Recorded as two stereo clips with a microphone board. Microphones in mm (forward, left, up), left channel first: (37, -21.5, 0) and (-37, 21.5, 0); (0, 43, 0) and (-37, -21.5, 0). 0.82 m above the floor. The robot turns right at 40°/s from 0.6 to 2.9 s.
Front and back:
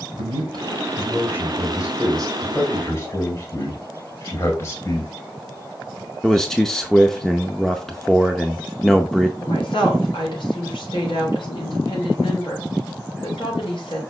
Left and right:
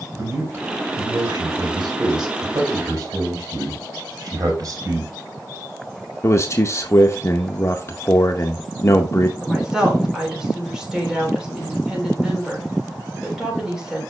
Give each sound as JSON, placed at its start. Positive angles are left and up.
{"t": 0.1, "sound": "a man speaking", "azimuth_deg": -175, "distance_m": 3.5}
{"t": 6.2, "sound": "a man speaking", "azimuth_deg": 50, "distance_m": 0.6}
{"t": 9.4, "sound": "a woman speaking", "azimuth_deg": -35, "distance_m": 3.0}